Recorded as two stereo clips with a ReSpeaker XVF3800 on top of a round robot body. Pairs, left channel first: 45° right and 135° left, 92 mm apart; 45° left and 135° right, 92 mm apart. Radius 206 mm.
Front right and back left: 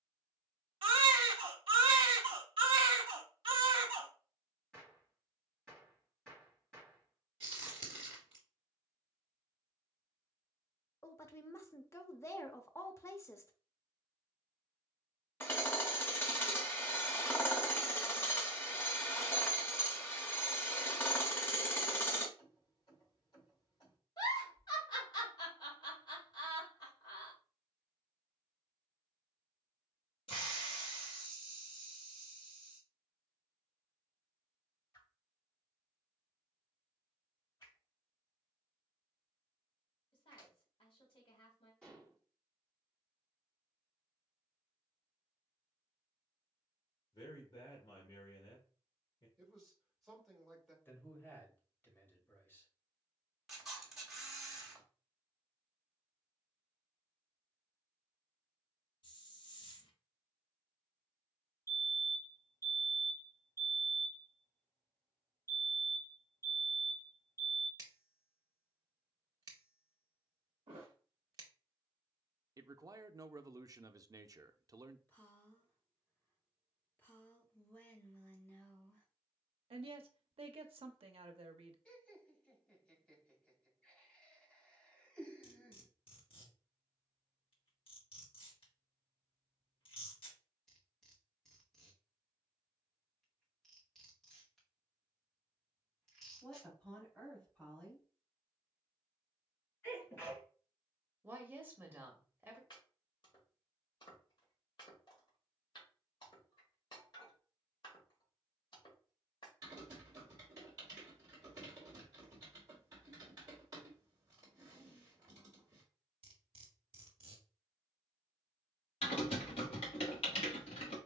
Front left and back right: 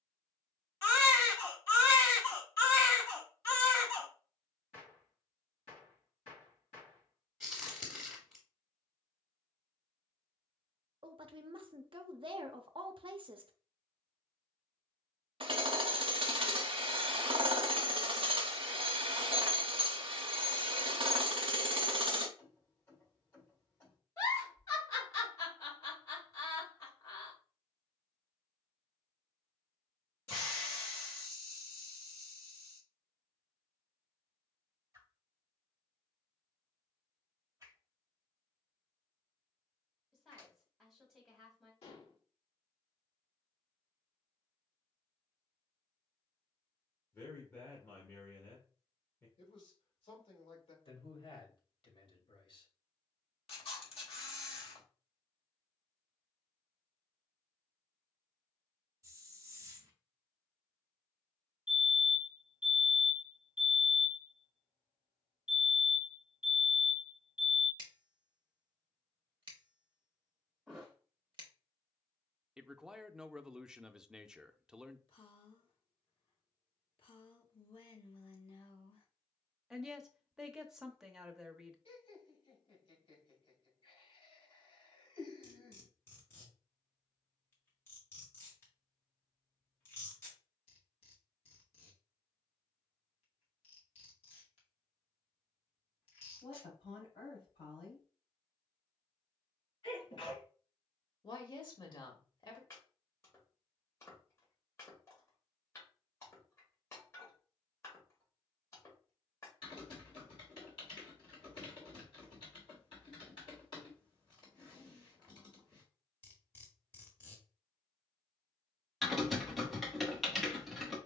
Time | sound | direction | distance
0.8 | a baby crying | 105° left | 0.8 m
4.7 | a gunshot | 35° left | 1.1 m
7.4 | a crack | 145° left | 1.2 m
11.0 | a woman speaking | 105° right | 0.6 m
15.4 | hammering | 110° right | 0.7 m
22.4 | keys jangling | 15° right | 2.5 m
24.2 | a giggle | 5° right | 3 m
30.3 | a hiss | 20° right | 0.7 m
34.9 | a whoosh | 75° right | 1.7 m
40.1 | a woman speaking | 35° right | 1.8 m
41.8 | dishes clattering | 35° left | 1.7 m
47.1 | a man speaking | 20° right | 1.3 m
49.4 | a man speaking | 45° left | 2.0 m
50.9 | a man speaking | 20° left | 2.5 m
53.5 | a camera shutter | 50° left | 1.4 m
59.0 | a hiss | 80° right | 0.8 m
61.7 | a fire alarm | 10° left | 2.5 m
67.8 | scissors | 175° right | 0.5 m
70.7 | a thud | 140° left | 0.8 m
72.6 | a man speaking | 145° left | 0.6 m
75.1 | a woman speaking | 20° left | 1.2 m
79.7 | a woman speaking | 140° left | 0.7 m
81.8 | laughter | 35° left | 2.5 m
85.4 | cutlery clinking | 20° right | 1.3 m
90.7 | cutlery clinking | 40° left | 0.8 m
96.4 | a woman speaking | 35° left | 2.5 m
99.8 | a sneeze | 20° left | 3 m
101.2 | a woman speaking | 70° left | 1.2 m
102.7 | chopping | 15° right | 2 m
109.6 | typing on a keyboard | 85° left | 1.0 m
116.2 | cutlery clinking | 115° left | 1.0 m
119.0 | typing on a keyboard | 45° right | 0.6 m